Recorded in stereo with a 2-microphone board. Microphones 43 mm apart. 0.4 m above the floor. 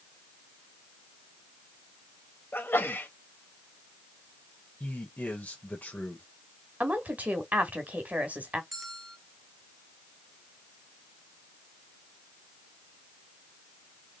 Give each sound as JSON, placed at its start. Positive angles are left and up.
{"t": 2.5, "sound": "a sneeze", "side_deg": 60, "distance_m": 1.5}
{"t": 4.8, "sound": "a man speaking", "side_deg": 40, "distance_m": 1.6}
{"t": 6.8, "sound": "a woman speaking", "side_deg": -40, "distance_m": 1.6}
{"t": 8.7, "sound": "a bell", "side_deg": 0, "distance_m": 1.3}